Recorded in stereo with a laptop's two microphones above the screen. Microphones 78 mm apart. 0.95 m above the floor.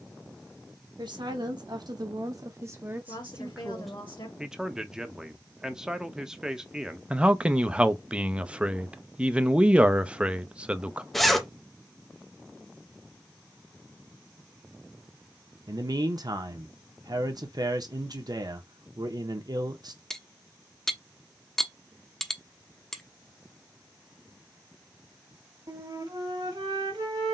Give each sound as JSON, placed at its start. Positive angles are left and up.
{"t": 1.0, "sound": "a woman speaking", "side_deg": -65, "distance_m": 1.3}
{"t": 3.1, "sound": "a woman speaking", "side_deg": 80, "distance_m": 1.5}
{"t": 4.4, "sound": "a man speaking", "side_deg": -10, "distance_m": 0.8}
{"t": 7.1, "sound": "a man speaking", "side_deg": -15, "distance_m": 0.5}
{"t": 11.1, "sound": "a zipper", "side_deg": 0, "distance_m": 0.6}
{"t": 15.7, "sound": "a man speaking", "side_deg": -55, "distance_m": 0.6}
{"t": 20.1, "sound": "cutlery clinking", "side_deg": 5, "distance_m": 0.8}
{"t": 25.7, "sound": "a flute", "side_deg": -80, "distance_m": 1.5}